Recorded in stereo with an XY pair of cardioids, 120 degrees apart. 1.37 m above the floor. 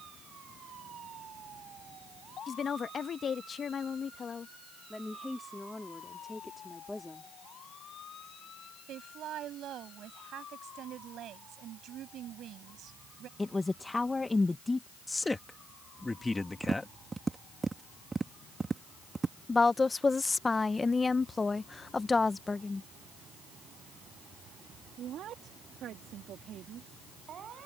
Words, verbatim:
She's been over every day to cheer my lonely pillow. Let me hasten onward and take it to my bosom. They fly low with half-extended legs and drooping wings. It was a tower in the deep... Sick, repeated the cat. Baldus was a spy in the employ of Dawsbergen. What? cried simple Cadence.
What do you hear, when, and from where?
2.5 s a woman speaking: 40° left
4.9 s a woman speaking: 10° left
8.9 s a woman speaking: 60° right
13.4 s a man speaking: 15° left
15.1 s a man speaking: 15° left
16.6 s tapping: 25° right
19.5 s a woman speaking: 20° left
25.0 s a woman speaking: 60° right